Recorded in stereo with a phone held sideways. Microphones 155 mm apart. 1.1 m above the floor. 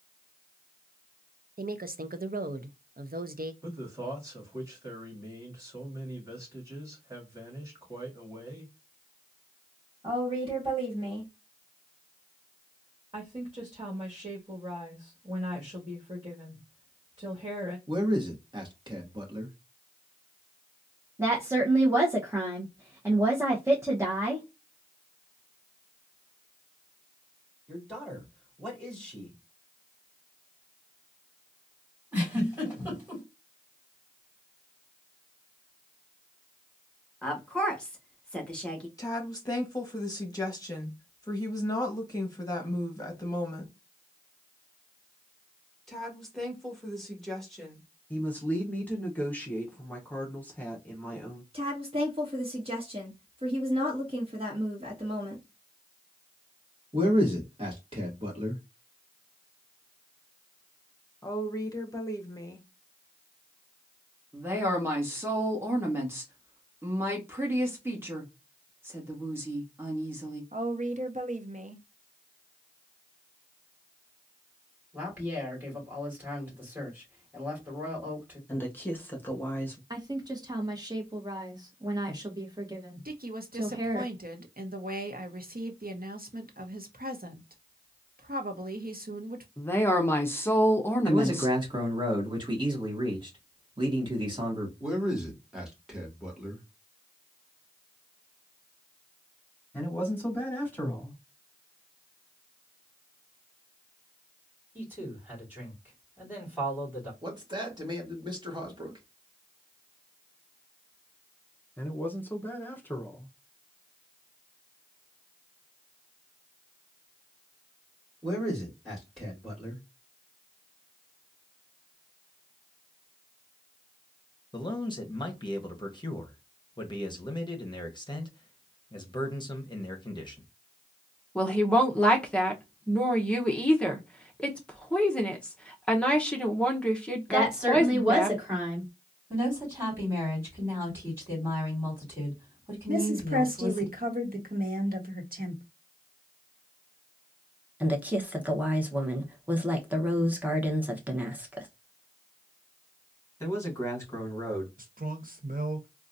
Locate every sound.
1.6 s a woman speaking: 60° right (ahead or behind), 0.5 m
3.6 s a man speaking: 20° right (ahead or behind), 2.5 m
10.0 s a woman speaking: 20° right (ahead or behind), 2.5 m
13.1 s a woman speaking: 30° right (ahead or behind), 1.8 m
17.9 s a man speaking: 30° right (ahead or behind), 1.3 m
21.2 s a woman speaking: 15° right (ahead or behind), 1.0 m
27.7 s a man speaking: 5° left (ahead or behind), 2.5 m
32.1 s a giggle: 10° right (ahead or behind), 3 m
37.2 s a woman speaking: 5° left (ahead or behind), 1.5 m
39.0 s a woman speaking: 25° left (ahead or behind), 1.4 m
45.9 s a woman speaking: centre (ahead or behind), 1.7 m
48.1 s a woman speaking: 10° left (ahead or behind), 1.0 m
51.5 s a woman speaking: 35° right (ahead or behind), 1.3 m
56.9 s a man speaking: 35° right (ahead or behind), 1.4 m
61.2 s a woman speaking: 20° left (ahead or behind), 0.9 m
64.3 s a woman speaking: 15° right (ahead or behind), 1.6 m
70.5 s a woman speaking: 50° right (ahead or behind), 0.7 m
74.9 s a man speaking: 10° right (ahead or behind), 2.5 m
78.5 s a woman speaking: 10° left (ahead or behind), 1.4 m
79.9 s a woman speaking: 25° right (ahead or behind), 1.2 m
83.0 s a woman speaking: 60° right (ahead or behind), 0.8 m
89.6 s a woman speaking: 15° left (ahead or behind), 0.7 m
91.0 s a man speaking: 25° right (ahead or behind), 2 m
94.8 s a man speaking: 5° right (ahead or behind), 1.8 m
99.7 s a man speaking: 15° left (ahead or behind), 3 m
104.8 s a man speaking: 10° right (ahead or behind), 2.5 m
107.2 s a man speaking: 25° right (ahead or behind), 1.7 m
111.8 s a man speaking: 10° left (ahead or behind), 0.8 m
118.2 s a man speaking: centre (ahead or behind), 2.5 m
124.5 s a man speaking: 25° left (ahead or behind), 1.0 m
131.3 s a woman speaking: 5° left (ahead or behind), 0.9 m
137.3 s a woman speaking: 5° right (ahead or behind), 3 m
139.3 s a woman speaking: 15° right (ahead or behind), 2.5 m
142.9 s a woman speaking: 60° right (ahead or behind), 1.2 m
147.8 s a woman speaking: 10° right (ahead or behind), 1.0 m
153.4 s a man speaking: 20° left (ahead or behind), 2 m
154.8 s a man speaking: 60° right (ahead or behind), 0.9 m